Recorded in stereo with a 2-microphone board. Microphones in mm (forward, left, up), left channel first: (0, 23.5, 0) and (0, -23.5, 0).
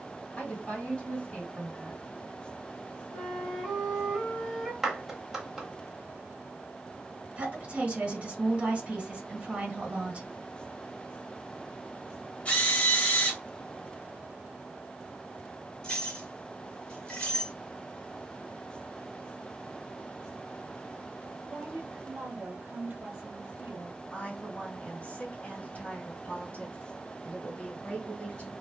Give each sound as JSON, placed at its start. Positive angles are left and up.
{"t": 0.4, "sound": "a woman speaking", "side_deg": 25, "distance_m": 1.8}
{"t": 3.1, "sound": "a flute", "side_deg": 0, "distance_m": 1.0}
{"t": 4.8, "sound": "a clap", "side_deg": -10, "distance_m": 0.9}
{"t": 7.4, "sound": "a woman speaking", "side_deg": -35, "distance_m": 1.3}
{"t": 12.4, "sound": "a drill", "side_deg": 30, "distance_m": 1.0}
{"t": 15.8, "sound": "keys jangling", "side_deg": 20, "distance_m": 1.3}
{"t": 21.4, "sound": "a woman speaking", "side_deg": -25, "distance_m": 1.1}
{"t": 24.1, "sound": "a woman speaking", "side_deg": 30, "distance_m": 1.8}